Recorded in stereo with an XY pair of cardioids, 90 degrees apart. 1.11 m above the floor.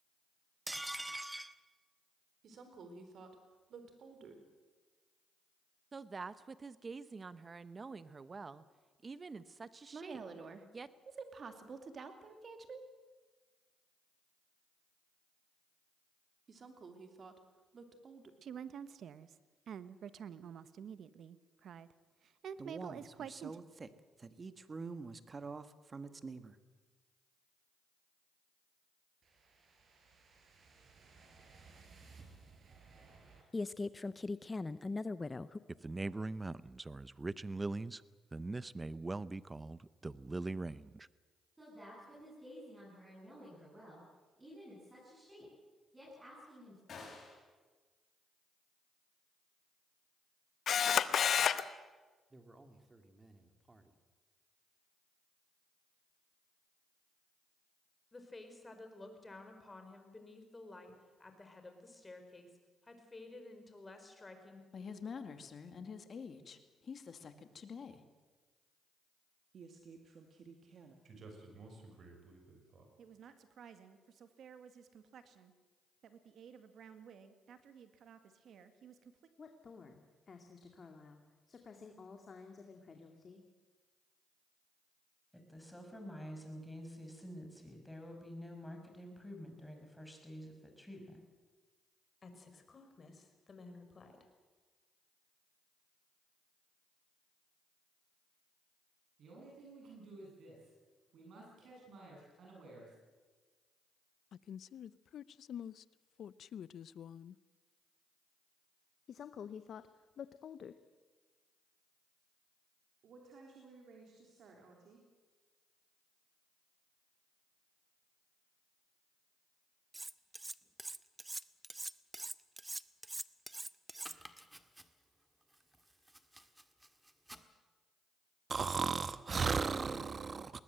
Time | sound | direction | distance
0.7 | dishes clattering | 10° right | 1.0 m
2.4 | a woman speaking | 70° right | 4 m
5.9 | a woman speaking | 35° right | 1.1 m
9.9 | a woman speaking | 50° right | 2.5 m
16.5 | a woman speaking | 45° right | 3 m
18.4 | a woman speaking | 65° right | 1.0 m
22.6 | a man speaking | 35° right | 1.5 m
29.2 | a whoosh | 55° right | 4.5 m
33.5 | a woman speaking | 25° left | 0.6 m
35.7 | a man speaking | 20° right | 0.7 m
41.6 | a woman speaking | 20° right | 10 m
46.9 | a gunshot | 55° left | 8 m
50.7 | a camera shutter | 60° left | 1.0 m
52.3 | a man speaking | 20° right | 2.5 m
58.1 | a woman speaking | 20° left | 4.5 m
64.7 | a woman speaking | 50° left | 2.5 m
69.5 | a woman speaking | 60° right | 2 m
71.0 | a man speaking | 60° right | 6.5 m
73.0 | a woman speaking | 70° right | 2 m
79.4 | a woman speaking | 40° left | 2.5 m
85.3 | a woman speaking | 5° left | 5.5 m
92.2 | a woman speaking | 35° left | 4.5 m
99.2 | a man speaking | 70° right | 8.5 m
104.3 | a woman speaking | 65° left | 0.6 m
109.1 | a woman speaking | 60° left | 0.8 m
113.0 | a woman speaking | 70° right | 3.5 m
119.9 | cutlery clinking | 20° right | 0.7 m
124.0 | chopping | 10° right | 1.7 m
128.5 | snoring | 40° right | 0.9 m